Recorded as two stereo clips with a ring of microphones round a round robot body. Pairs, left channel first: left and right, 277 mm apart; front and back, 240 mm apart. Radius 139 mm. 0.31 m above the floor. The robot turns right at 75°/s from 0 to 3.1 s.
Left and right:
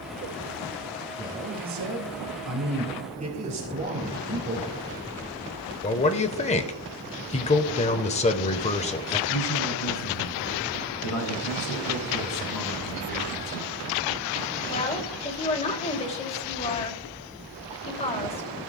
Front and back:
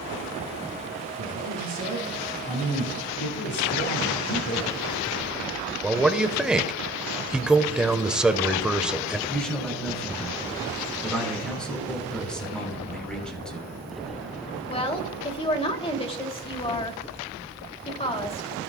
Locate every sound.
1.2 s a man speaking: 170° right, 3 m; by 4.7 s 25° right, 3 m
5.8 s a man speaking: 100° left, 0.9 m
9.3 s a man speaking: 85° left, 6 m
14.7 s a woman speaking: 40° left, 1.6 m